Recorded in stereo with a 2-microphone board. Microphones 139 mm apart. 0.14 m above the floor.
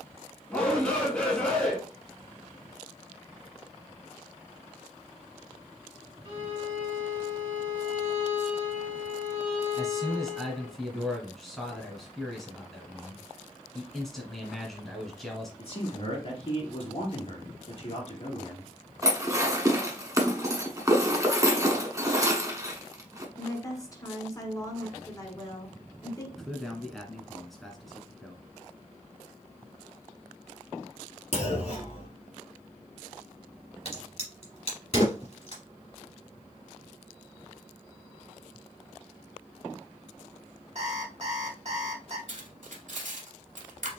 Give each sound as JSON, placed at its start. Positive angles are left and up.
{"t": 0.5, "sound": "a shout", "side_deg": 10, "distance_m": 1.1}
{"t": 6.2, "sound": "a violin", "side_deg": -30, "distance_m": 2.0}
{"t": 9.8, "sound": "a man speaking", "side_deg": 0, "distance_m": 1.4}
{"t": 15.6, "sound": "a man speaking", "side_deg": 45, "distance_m": 1.8}
{"t": 19.0, "sound": "dishes clattering", "side_deg": -25, "distance_m": 0.9}
{"t": 23.4, "sound": "a woman speaking", "side_deg": 25, "distance_m": 1.1}
{"t": 26.4, "sound": "a man speaking", "side_deg": 0, "distance_m": 1.3}
{"t": 31.3, "sound": "a clunk", "side_deg": 55, "distance_m": 1.7}
{"t": 33.9, "sound": "a crack", "side_deg": 45, "distance_m": 2.5}
{"t": 40.8, "sound": "an alarm clock", "side_deg": -50, "distance_m": 1.7}
{"t": 42.3, "sound": "cutlery clinking", "side_deg": -65, "distance_m": 1.6}